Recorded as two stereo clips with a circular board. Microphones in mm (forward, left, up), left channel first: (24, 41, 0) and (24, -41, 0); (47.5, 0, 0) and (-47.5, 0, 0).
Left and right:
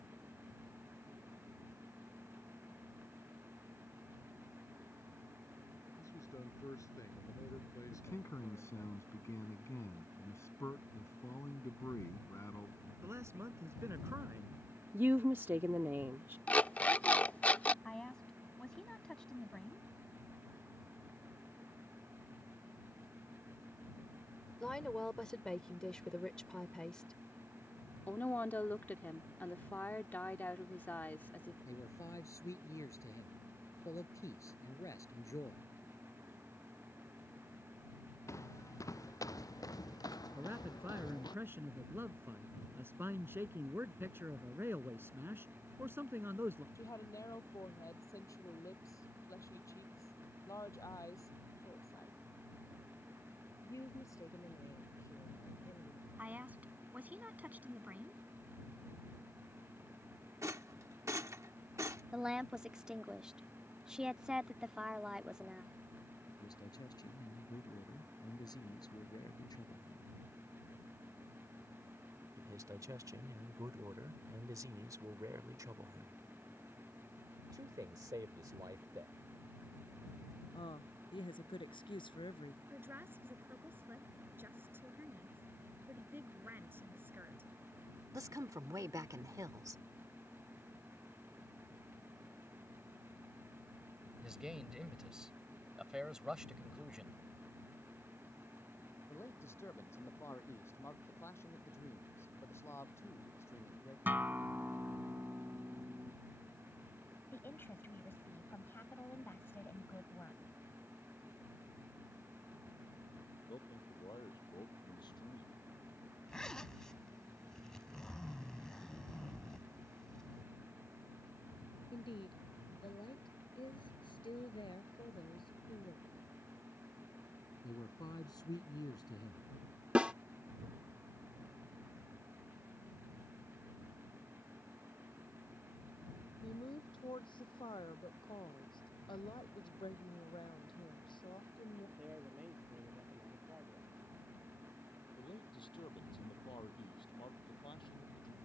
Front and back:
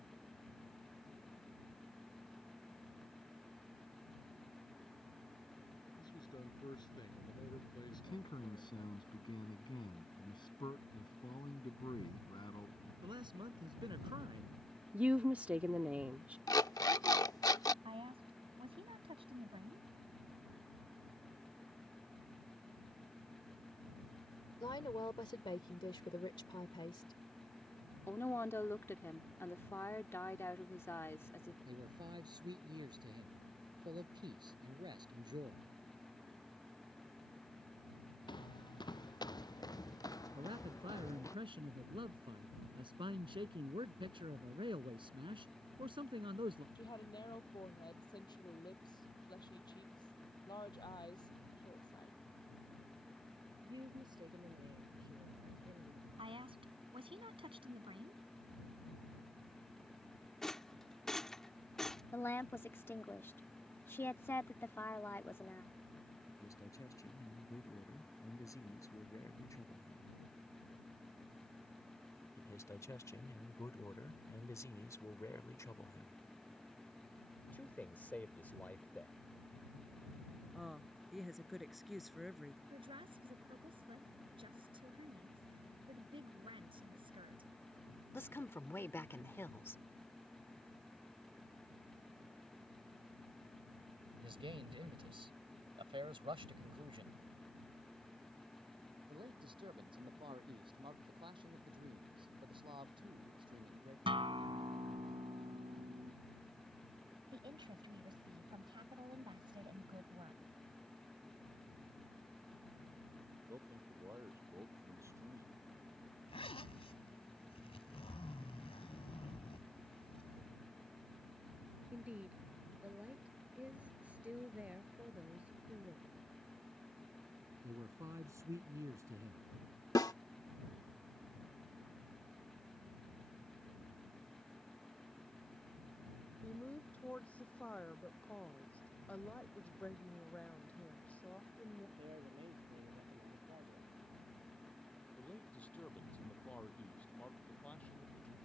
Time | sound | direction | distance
6.0 | a man speaking | 40° left | ?
7.9 | a man speaking | 35° left | ?
13.0 | a man speaking | 145° right | ?
14.9 | a woman speaking | 120° right | ?
16.5 | an alarm clock | 25° left | ?
17.8 | a woman speaking | 170° left | ?
24.6 | a woman speaking | 10° left | ?
28.1 | a woman speaking | 40° left | ?
31.6 | a man speaking | 140° left | ?
38.3 | footsteps | 35° left | ?
40.4 | a man speaking | 150° right | ?
46.8 | a woman speaking | 40° left | ?
53.6 | a woman speaking | 140° left | ?
56.2 | a woman speaking | 160° right | ?
60.4 | a rattle | 80° right | ?
62.1 | a woman speaking | 20° right | ?
66.3 | a man speaking | 55° left | ?
72.4 | a man speaking | 50° right | ?
77.5 | a man speaking | 70° right | ?
80.5 | a woman speaking | 90° left | ?
82.7 | a woman speaking | 155° right | ?
88.1 | a woman speaking | 60° right | ?
94.2 | a man speaking | 170° right | ?
99.1 | a man speaking | 150° left | ?
104.1 | a guitar | 155° right | ?
107.3 | a woman speaking | 150° left | ?
113.5 | a man speaking | 120° left | ?
116.3 | a zipper | 10° left | ?
121.9 | a woman speaking | 105° left | ?
127.6 | a man speaking | 125° left | ?
129.9 | a snare drum | 20° right | ?
136.4 | a woman speaking | 75° left | ?
142.0 | a man speaking | 165° right | ?
145.2 | a man speaking | 75° left | ?